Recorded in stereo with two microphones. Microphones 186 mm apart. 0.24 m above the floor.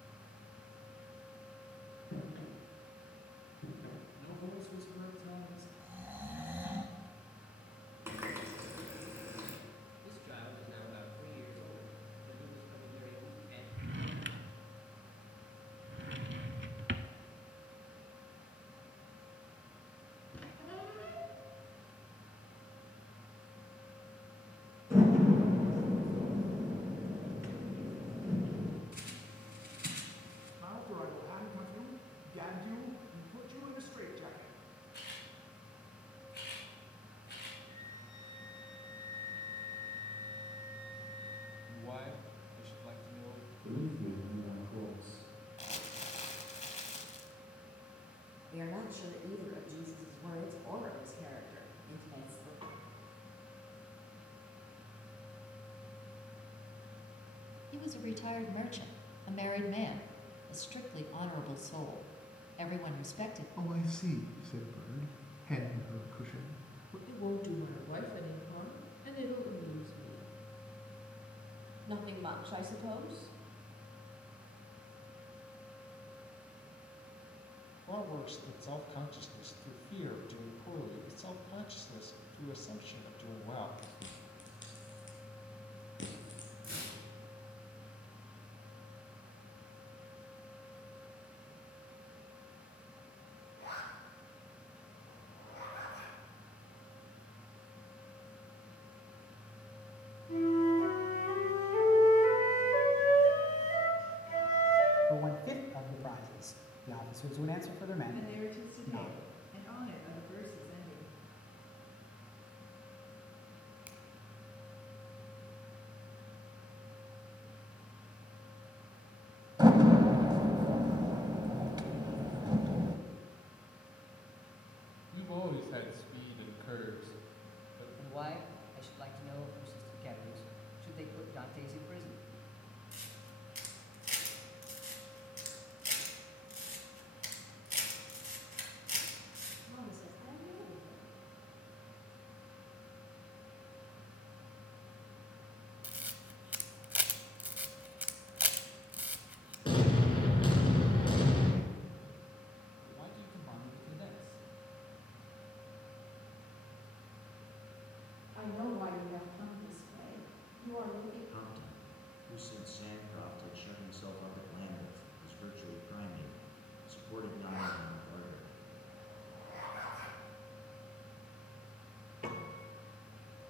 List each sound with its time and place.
2.1 s footsteps: 85° left, 5 m; by 4.0 s 80° left, 4.5 m
4.2 s a man speaking: 60° left (ahead or behind), 3 m
5.8 s snoring: 10° right (ahead or behind), 1.4 m
8.1 s a running tap: 10° right (ahead or behind), 1.6 m
10.0 s a man speaking: 60° right (ahead or behind), 2.5 m
13.7 s a drawer: 70° right (ahead or behind), 0.5 m
20.3 s a squeak: 5° left (ahead or behind), 1.4 m
24.9 s a door slam: 15° right (ahead or behind), 3 m
28.9 s a bird: 60° right (ahead or behind), 2 m
30.6 s a woman speaking: 25° right (ahead or behind), 2.5 m
34.9 s a camera shutter: 60° left (ahead or behind), 3 m
37.7 s a flute: 35° right (ahead or behind), 3.5 m
41.7 s a man speaking: 5° left (ahead or behind), 1.3 m
43.6 s a man speaking: 40° right (ahead or behind), 3.5 m
45.6 s crumpling: 35° left (ahead or behind), 1.1 m
48.5 s a woman speaking: 10° right (ahead or behind), 1.8 m
52.6 s a piano: 30° right (ahead or behind), 2.5 m
57.7 s a woman speaking: 40° left (ahead or behind), 1.2 m
63.6 s a man speaking: 5° left (ahead or behind), 1.6 m
67.1 s a woman speaking: 50° left (ahead or behind), 1.6 m
71.9 s a woman speaking: 25° right (ahead or behind), 1.7 m
77.9 s a man speaking: 30° left (ahead or behind), 1.3 m
83.8 s chewing: 80° left, 2 m
86.6 s tearing paper: 50° right (ahead or behind), 4 m
93.6 s a zipper: 60° left (ahead or behind), 5.5 m
100.3 s a flute: 40° left (ahead or behind), 2.5 m
105.1 s a man speaking: 20° left (ahead or behind), 1.3 m
108.1 s a woman speaking: 10° left (ahead or behind), 2.5 m
113.9 s a finger snap: 10° right (ahead or behind), 1.1 m
119.6 s a door slam: 20° right (ahead or behind), 0.8 m
125.1 s a man speaking: 20° left (ahead or behind), 1.2 m
128.0 s a man speaking: centre (ahead or behind), 1.3 m
132.9 s a camera shutter: 45° right (ahead or behind), 2.5 m
139.7 s a woman speaking: 45° right (ahead or behind), 3 m
145.8 s a camera shutter: 10° right (ahead or behind), 0.7 m
149.7 s an explosion: 25° left (ahead or behind), 1.9 m
152.8 s a man speaking: 25° left (ahead or behind), 1.5 m
158.3 s a woman speaking: 35° right (ahead or behind), 6 m
161.3 s a man speaking: 30° left (ahead or behind), 2.5 m
167.5 s a zipper: 60° left (ahead or behind), 4 m
172.2 s a piano: 50° right (ahead or behind), 1.5 m